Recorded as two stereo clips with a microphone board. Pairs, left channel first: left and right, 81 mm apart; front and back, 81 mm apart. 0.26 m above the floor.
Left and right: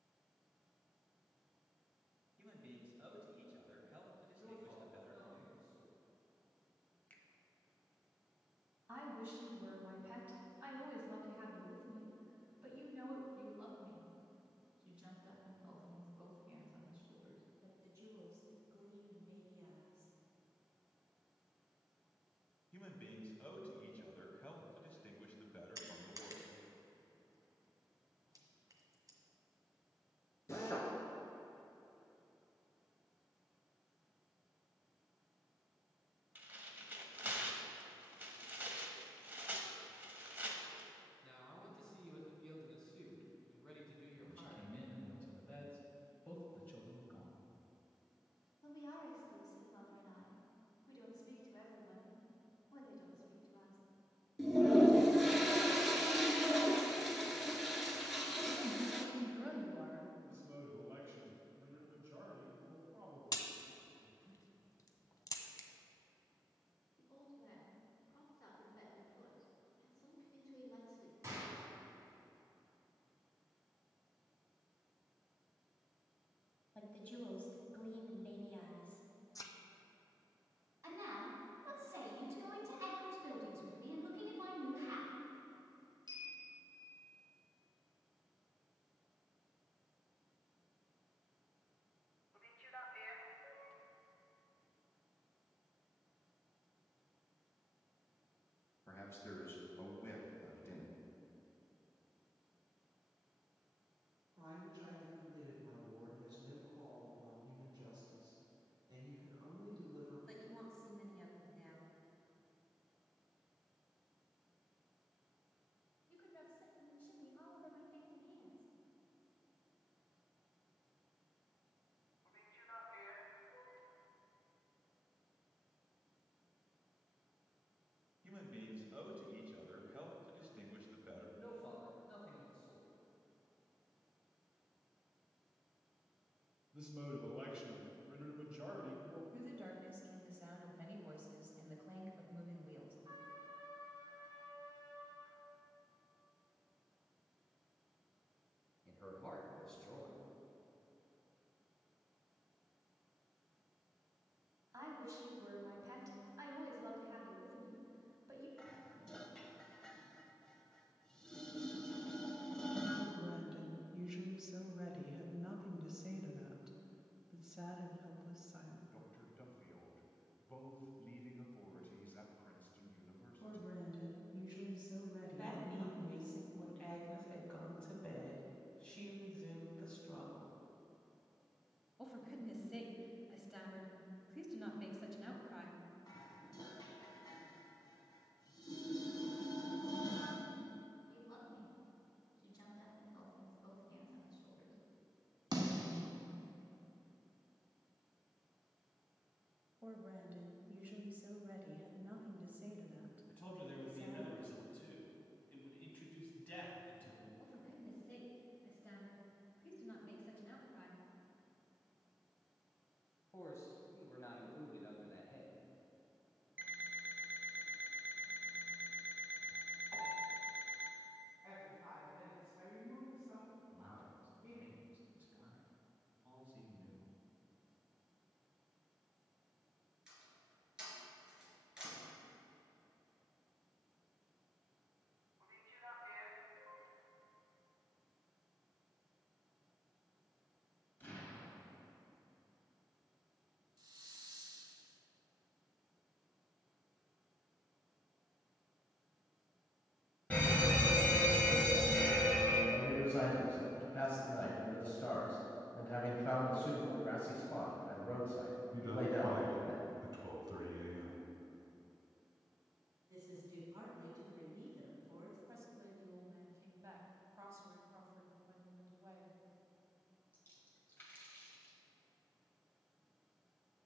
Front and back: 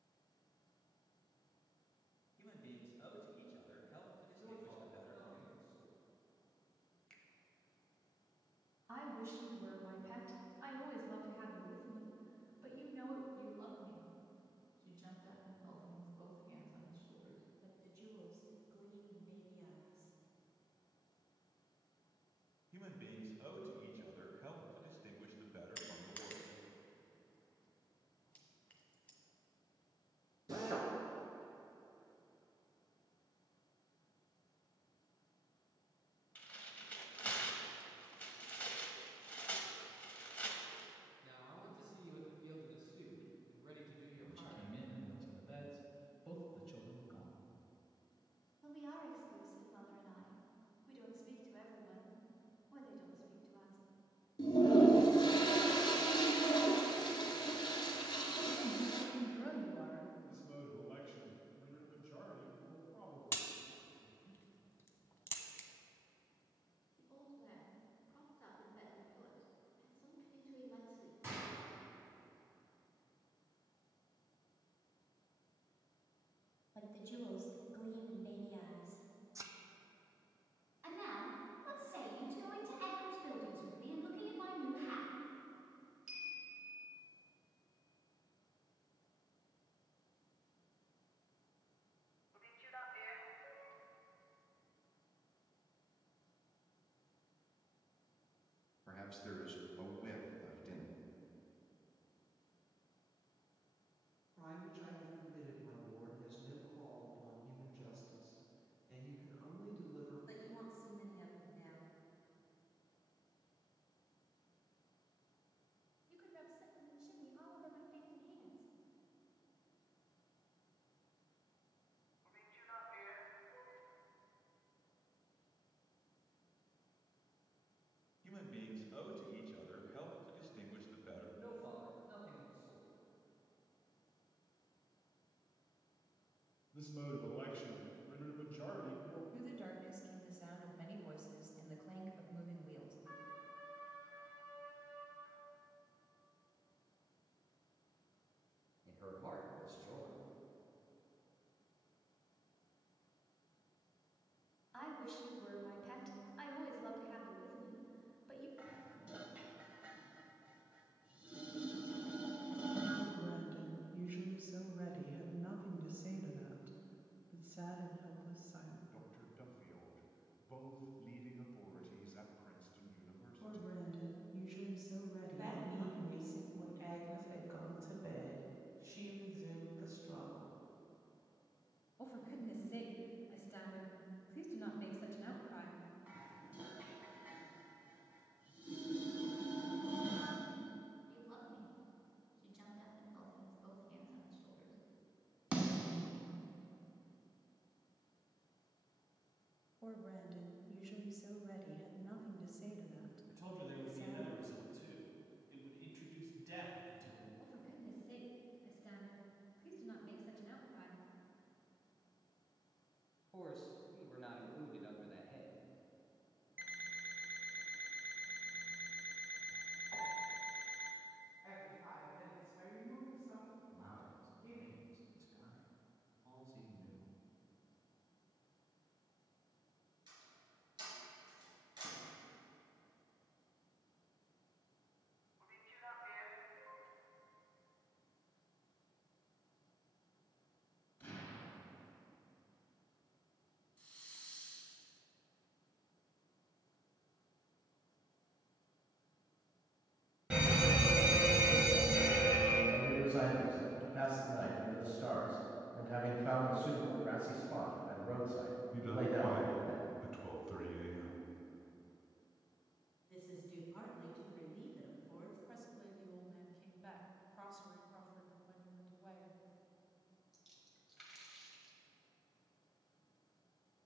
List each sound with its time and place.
2.4 s a man speaking: 30° right, 1.2 m
4.4 s a man speaking: 160° right, 3 m
7.1 s a finger snap: 65° left, 0.9 m
8.9 s a woman speaking: 150° right, 2 m
13.3 s a woman speaking: 165° right, 2 m
17.6 s a woman speaking: 140° right, 2 m
22.7 s a man speaking: 150° left, 1.1 m
25.8 s crushing: 70° right, 1.5 m
30.5 s a drill: 145° left, 1.6 m
36.4 s tearing paper: 50° right, 0.8 m
41.2 s a man speaking: 170° left, 2 m
44.2 s a man speaking: 70° left, 1.2 m
48.6 s a woman speaking: 95° left, 2.0 m
54.4 s a toilet flushing: straight ahead, 0.8 m
58.5 s a woman speaking: 35° right, 0.9 m
60.2 s a man speaking: 105° right, 1.7 m
63.3 s a crack: 55° left, 0.6 m
67.0 s a woman speaking: 65° left, 1.6 m
71.2 s a gunshot: 130° right, 2.5 m
76.8 s a woman speaking: 30° left, 1.4 m
79.3 s a thud: 130° left, 0.6 m
80.8 s a woman speaking: 130° right, 2 m
86.1 s a clink: 105° right, 2.5 m
92.3 s a man speaking: 35° left, 0.9 m
98.9 s a man speaking: 75° left, 1.3 m
104.4 s a woman speaking: 120° right, 2.5 m
110.3 s a woman speaking: 15° left, 1.7 m
116.1 s a woman speaking: 115° left, 1.0 m
122.2 s a man speaking: 65° left, 1.9 m
128.2 s a man speaking: 60° right, 1.0 m
131.4 s a man speaking: 145° left, 1.2 m
136.7 s a man speaking: 30° right, 1.0 m
139.3 s a woman speaking: 125° right, 1.2 m
143.1 s a trumpet: 115° right, 2.0 m
148.8 s a man speaking: 170° left, 1.8 m
154.7 s a woman speaking: 85° right, 1.4 m
158.6 s dishes clattering: 155° left, 0.6 m
163.0 s a woman speaking: 160° right, 1.0 m
168.9 s a man speaking: 50° left, 1.0 m
173.4 s a woman speaking: 100° left, 2.5 m
175.4 s a woman speaking: 160° left, 1.7 m
182.0 s a woman speaking: 5° right, 1.0 m
186.1 s dishes clattering: 115° left, 1.2 m
191.1 s a woman speaking: 100° left, 2.5 m
195.5 s a snare drum: 110° right, 1.3 m
199.8 s a woman speaking: 100° right, 1.0 m
203.3 s a man speaking: 155° left, 1.4 m
207.4 s a woman speaking: 65° left, 1.4 m
213.3 s a man speaking: 80° left, 1.1 m
216.6 s an alarm clock: 140° right, 0.6 m
219.9 s a piano: 15° left, 1.4 m
221.4 s a woman speaking: 150° right, 2.5 m
223.7 s a man speaking: 150° right, 1.6 m
230.1 s a door slam: 170° right, 3 m
235.4 s a man speaking: 120° right, 2 m
241.0 s an explosion: 45° left, 1.4 m
243.8 s a hiss: 70° right, 0.7 m
250.3 s a fire alarm: 125° left, 1.9 m
252.7 s a man speaking: 130° left, 1.1 m
258.7 s a man speaking: 100° right, 1.9 m
263.1 s a woman speaking: 100° right, 1.8 m
265.5 s a woman speaking: 90° right, 1.3 m
270.3 s a splash: 95° left, 1.3 m